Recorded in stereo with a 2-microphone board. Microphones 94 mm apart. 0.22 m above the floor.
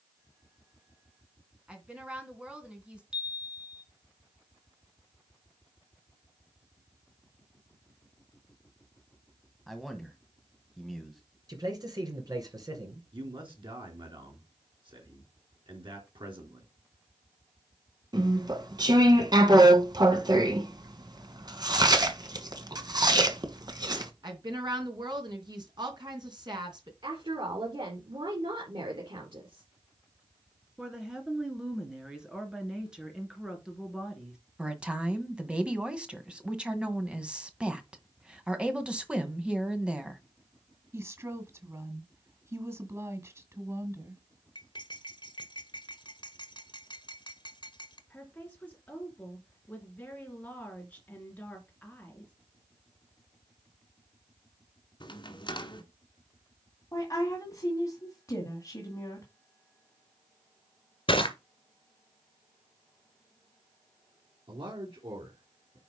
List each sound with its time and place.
1.7 s a woman speaking: 10° right (ahead or behind), 2.5 m
3.1 s a chime: 10° right (ahead or behind), 1.5 m
9.7 s a man speaking: centre (ahead or behind), 1.4 m
11.5 s a man speaking: 45° right (ahead or behind), 3 m
13.1 s a man speaking: 65° right (ahead or behind), 3.5 m
18.1 s chewing: 50° right (ahead or behind), 1.3 m
24.2 s a woman speaking: 55° right (ahead or behind), 3 m
27.0 s a woman speaking: 70° right (ahead or behind), 3.5 m
30.8 s a woman speaking: 10° right (ahead or behind), 2.5 m
34.6 s a woman speaking: 10° right (ahead or behind), 1.5 m
40.9 s a woman speaking: 35° right (ahead or behind), 2.0 m
44.5 s cutlery clinking: 55° left (ahead or behind), 1.2 m
48.1 s a woman speaking: 20° left (ahead or behind), 3.5 m
55.0 s a crack: 60° left (ahead or behind), 1.7 m
56.9 s a woman speaking: 35° left (ahead or behind), 2 m
61.1 s crushing: 75° left (ahead or behind), 1.6 m
64.5 s a man speaking: 65° right (ahead or behind), 3 m